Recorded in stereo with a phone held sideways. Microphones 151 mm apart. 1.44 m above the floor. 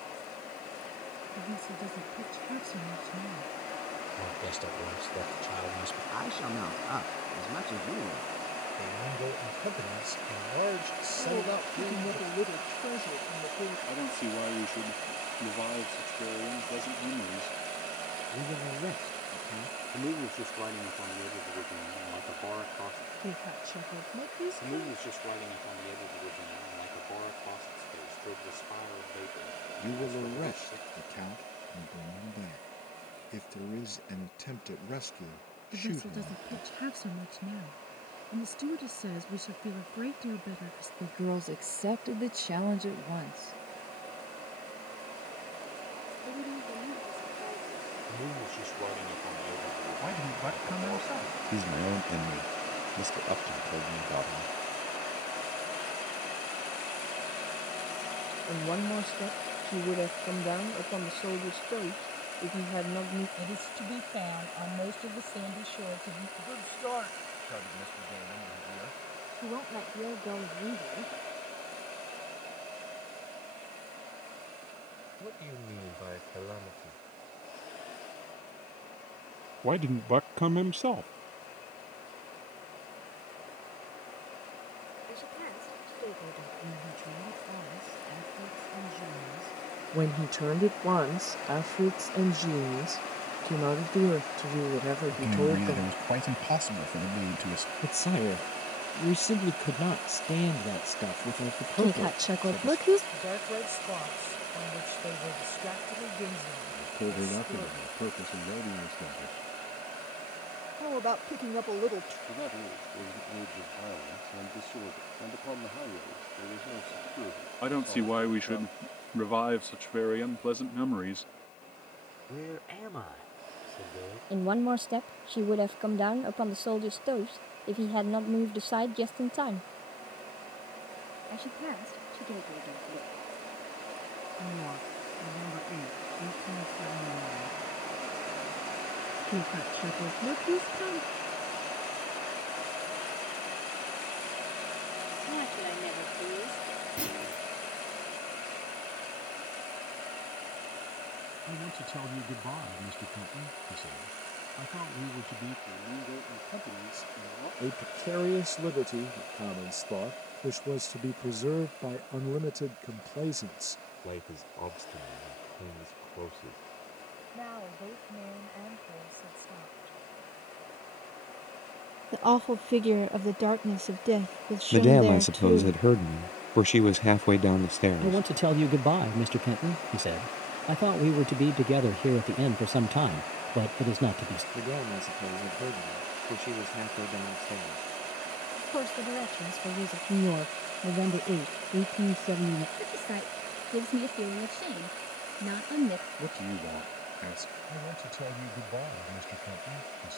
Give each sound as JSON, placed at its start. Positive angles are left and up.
{"t": 1.4, "sound": "a woman speaking", "side_deg": -70}
{"t": 4.2, "sound": "a man speaking", "side_deg": 35}
{"t": 6.1, "sound": "a man speaking", "side_deg": -5}
{"t": 8.8, "sound": "a man speaking", "side_deg": -80}
{"t": 11.2, "sound": "a woman speaking", "side_deg": 70}
{"t": 13.9, "sound": "a man speaking", "side_deg": 50}
{"t": 18.3, "sound": "a man speaking", "side_deg": -65}
{"t": 19.9, "sound": "a man speaking", "side_deg": -20}
{"t": 23.2, "sound": "a woman speaking", "side_deg": -55}
{"t": 24.6, "sound": "a man speaking", "side_deg": 55}
{"t": 29.8, "sound": "a man speaking", "side_deg": 75}
{"t": 35.7, "sound": "a woman speaking", "side_deg": -85}
{"t": 41.0, "sound": "a woman speaking", "side_deg": -70}
{"t": 46.3, "sound": "a woman speaking", "side_deg": -50}
{"t": 48.1, "sound": "a man speaking", "side_deg": -50}
{"t": 50.0, "sound": "a man speaking", "side_deg": -5}
{"t": 51.5, "sound": "a man speaking", "side_deg": -50}
{"t": 58.5, "sound": "a woman speaking", "side_deg": 30}
{"t": 63.4, "sound": "a woman speaking", "side_deg": -35}
{"t": 66.4, "sound": "a man speaking", "side_deg": 10}
{"t": 69.3, "sound": "a woman speaking", "side_deg": -20}
{"t": 75.2, "sound": "a man speaking", "side_deg": -15}
{"t": 79.6, "sound": "a man speaking", "side_deg": -45}
{"t": 85.1, "sound": "a woman speaking", "side_deg": 85}
{"t": 86.6, "sound": "a woman speaking", "side_deg": -60}
{"t": 89.9, "sound": "a woman speaking", "side_deg": -25}
{"t": 95.1, "sound": "a man speaking", "side_deg": -65}
{"t": 97.8, "sound": "a man speaking", "side_deg": 40}
{"t": 101.8, "sound": "a woman speaking", "side_deg": -25}
{"t": 103.1, "sound": "a woman speaking", "side_deg": -15}
{"t": 106.7, "sound": "a man speaking", "side_deg": 70}
{"t": 110.8, "sound": "a woman speaking", "side_deg": -45}
{"t": 112.3, "sound": "a man speaking", "side_deg": 40}
{"t": 117.6, "sound": "a man speaking", "side_deg": 10}
{"t": 122.3, "sound": "a man speaking", "side_deg": 5}
{"t": 124.3, "sound": "a woman speaking", "side_deg": -30}
{"t": 131.3, "sound": "a woman speaking", "side_deg": -70}
{"t": 134.4, "sound": "a woman speaking", "side_deg": -10}
{"t": 139.3, "sound": "a woman speaking", "side_deg": -10}
{"t": 145.3, "sound": "a woman speaking", "side_deg": 60}
{"t": 147.0, "sound": "a clunk", "side_deg": -10}
{"t": 151.5, "sound": "a man speaking", "side_deg": -30}
{"t": 155.7, "sound": "a man speaking", "side_deg": 70}
{"t": 157.6, "sound": "a man speaking", "side_deg": -20}
{"t": 164.0, "sound": "a man speaking", "side_deg": 50}
{"t": 167.3, "sound": "a woman speaking", "side_deg": -10}
{"t": 172.1, "sound": "a woman speaking", "side_deg": -40}
{"t": 174.7, "sound": "a man speaking", "side_deg": 45}
{"t": 178.0, "sound": "a man speaking", "side_deg": -50}
{"t": 184.5, "sound": "a man speaking", "side_deg": -50}
{"t": 188.6, "sound": "a woman speaking", "side_deg": 25}
{"t": 190.1, "sound": "a woman speaking", "side_deg": -45}
{"t": 192.8, "sound": "a woman speaking", "side_deg": -90}
{"t": 196.2, "sound": "a man speaking", "side_deg": -70}
{"t": 197.7, "sound": "a man speaking", "side_deg": -80}